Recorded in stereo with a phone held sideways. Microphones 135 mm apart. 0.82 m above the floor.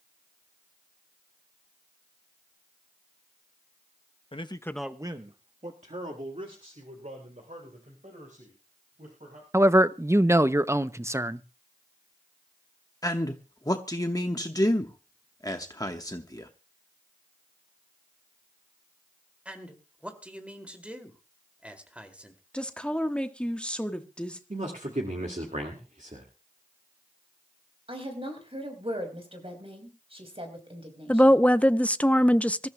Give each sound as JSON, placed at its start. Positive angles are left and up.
{"t": 4.3, "sound": "a man speaking", "side_deg": 45, "distance_m": 0.8}
{"t": 9.5, "sound": "a man speaking", "side_deg": -20, "distance_m": 0.5}
{"t": 13.0, "sound": "a man speaking", "side_deg": 25, "distance_m": 1.0}
{"t": 19.4, "sound": "a man speaking", "side_deg": -10, "distance_m": 2.0}
{"t": 22.5, "sound": "a woman speaking", "side_deg": 5, "distance_m": 1.2}
{"t": 24.5, "sound": "a man speaking", "side_deg": -65, "distance_m": 2.0}
{"t": 27.9, "sound": "a woman speaking", "side_deg": -45, "distance_m": 4.0}
{"t": 31.1, "sound": "a woman speaking", "side_deg": 10, "distance_m": 0.5}